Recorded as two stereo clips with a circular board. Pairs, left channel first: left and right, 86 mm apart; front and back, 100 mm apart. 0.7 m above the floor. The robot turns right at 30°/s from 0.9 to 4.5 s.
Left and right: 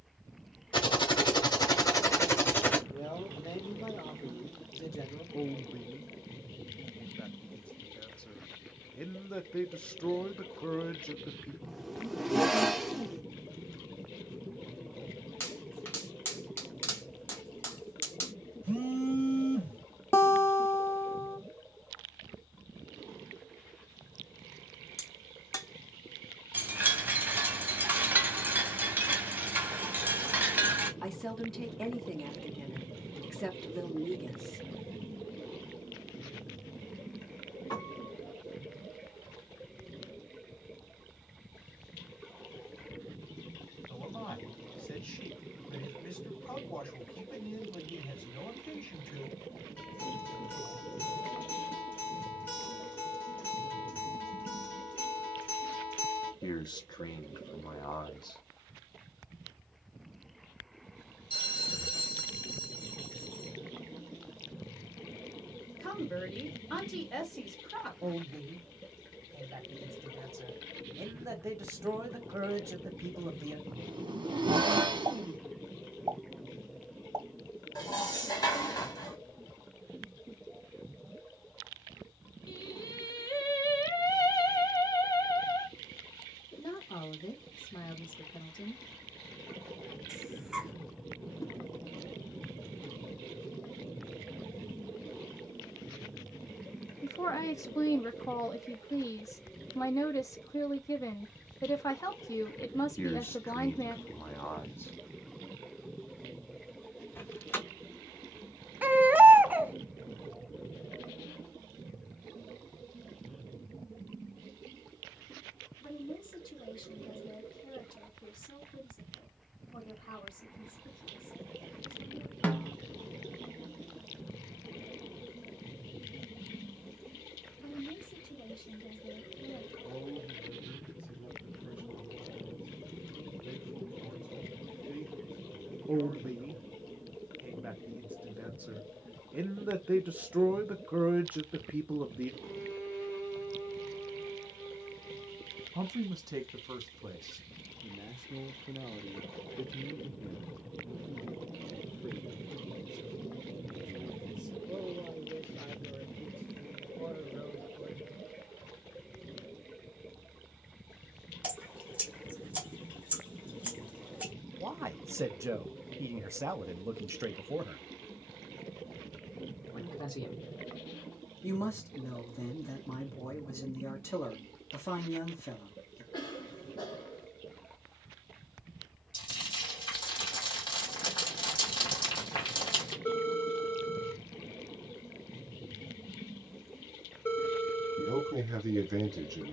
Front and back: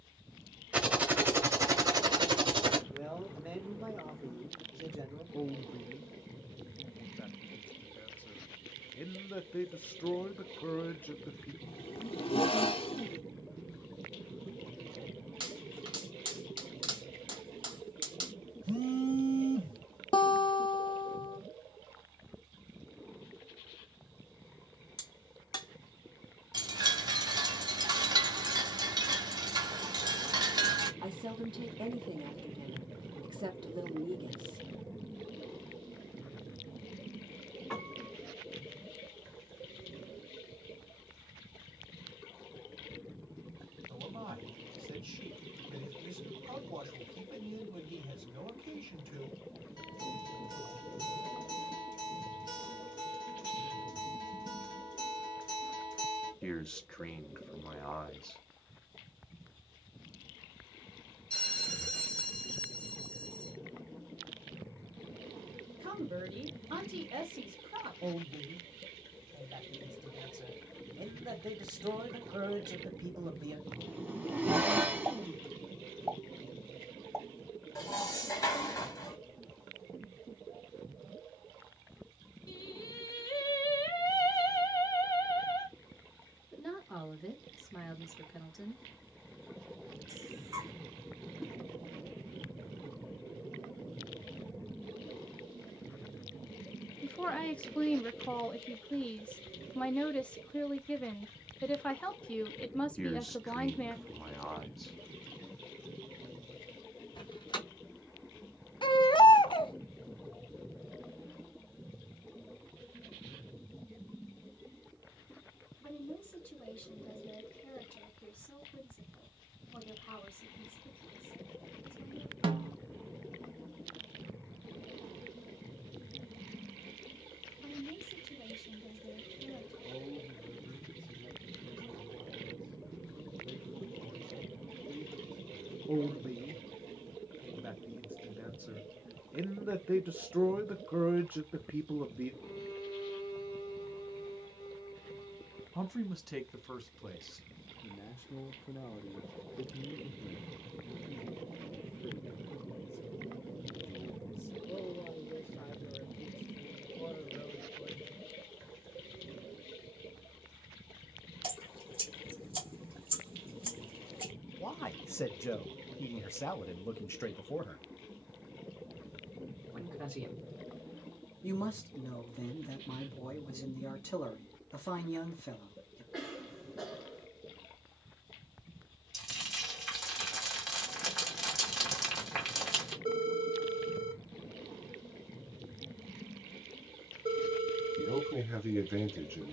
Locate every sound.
0.7 s typing on a keyboard: 105° left, 1.1 m; by 2.8 s 160° left, 1.1 m
2.9 s a man speaking: 90° left, 1.9 m; by 5.2 s 135° left, 1.9 m
5.3 s a man speaking: 40° left, 0.5 m
11.6 s a zipper: 5° right, 0.5 m
15.4 s a pop: 155° left, 2 m
18.6 s a phone buzzing: 160° right, 1.8 m
20.1 s a guitar: 30° left, 0.6 m
25.0 s a crack: 40° left, 0.9 m
26.5 s a chime: 150° right, 0.7 m
31.0 s a woman speaking: 175° left, 1.2 m
37.7 s a piano: 85° left, 1.7 m
43.9 s a man speaking: 165° left, 3 m
49.8 s a guitar: 155° left, 2.5 m
56.4 s a man speaking: 80° left, 1.0 m
61.3 s a bell: 75° left, 1.5 m
65.8 s a woman speaking: 175° left, 2 m
68.0 s a man speaking: 140° right, 1.4 m
73.7 s a zipper: 110° right, 0.8 m
75.0 s a pop: 125° right, 0.8 m
77.8 s dishes clattering: 50° left, 1.7 m
82.5 s singing: 50° left, 0.9 m
86.5 s a woman speaking: 90° left, 1.6 m
90.1 s breathing: 170° right, 0.9 m
91.4 s a whoosh: 95° left, 0.7 m
97.0 s a woman speaking: 75° left, 0.6 m
103.0 s a man speaking: 90° left, 0.9 m
107.2 s a door slam: 30° left, 1.1 m
108.8 s a baby crying: 20° right, 0.5 m
115.8 s a woman speaking: 80° left, 2.5 m
122.4 s a snare drum: 160° left, 0.8 m
127.6 s a woman speaking: 95° left, 1.5 m
129.8 s a man speaking: 165° right, 2.5 m
135.9 s a man speaking: 135° right, 0.7 m
142.4 s a violin: 35° left, 1.7 m
145.8 s a man speaking: 90° right, 0.9 m
147.8 s a man speaking: 25° right, 0.7 m
154.7 s a man speaking: 45° right, 0.7 m
161.4 s dripping: 160° right, 1.7 m
164.6 s a man speaking: 50° right, 0.7 m
169.7 s a man speaking: 105° left, 1.9 m
171.4 s a man speaking: 55° left, 1.2 m
176.1 s a cough: 95° left, 1.3 m
179.1 s frying: 90° left, 1.9 m
183.1 s a phone ringing: 165° left, 2.5 m
188.0 s a man speaking: 120° right, 0.9 m